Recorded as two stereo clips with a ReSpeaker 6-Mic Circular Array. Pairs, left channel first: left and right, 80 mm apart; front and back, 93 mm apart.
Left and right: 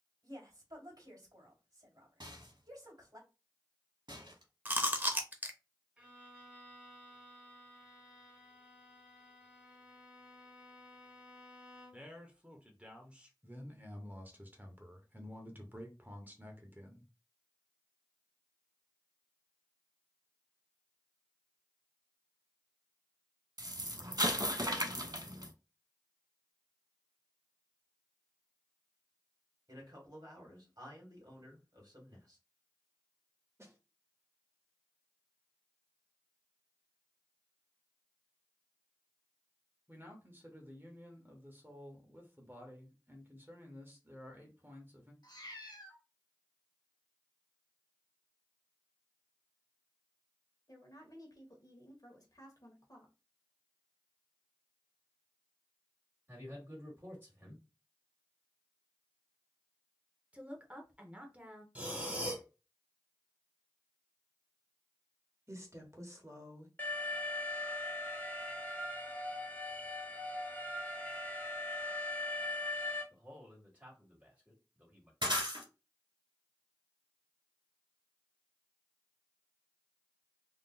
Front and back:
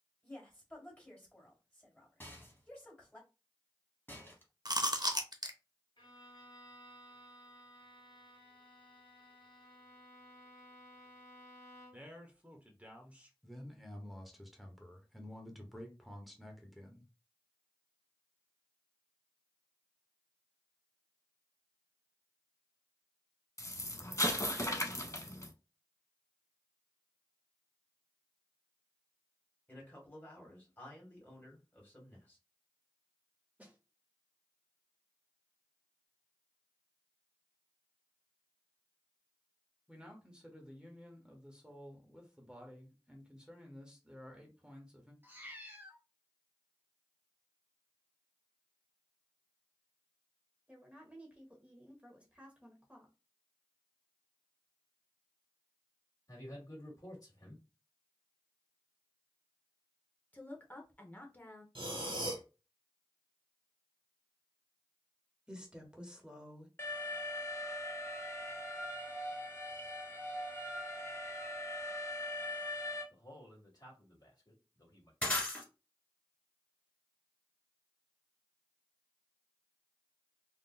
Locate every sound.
0.2 s a woman speaking: 65° right, 2 m
2.2 s a rattle: 65° right, 0.9 m
4.7 s chewing: 150° right, 0.5 m
6.0 s a violin: 15° right, 2.5 m
11.9 s a man speaking: 135° right, 0.8 m
13.4 s a man speaking: 90° right, 0.8 m
23.6 s an explosion: 55° right, 0.6 m
29.7 s a man speaking: 65° right, 2.0 m
33.6 s a snare drum: 115° right, 0.7 m
39.9 s a man speaking: 110° right, 1.0 m
45.2 s a cat meowing: 115° left, 0.7 m
50.7 s a woman speaking: 110° left, 1.1 m
56.3 s a man speaking: 35° right, 2 m
60.3 s a woman speaking: 40° right, 0.8 m
61.8 s breathing: 160° right, 0.9 m
65.5 s a woman speaking: 105° right, 1.0 m
66.8 s an alarm: 45° left, 0.9 m
73.1 s a man speaking: 25° right, 1.9 m
75.2 s breaking glass: 75° right, 1.7 m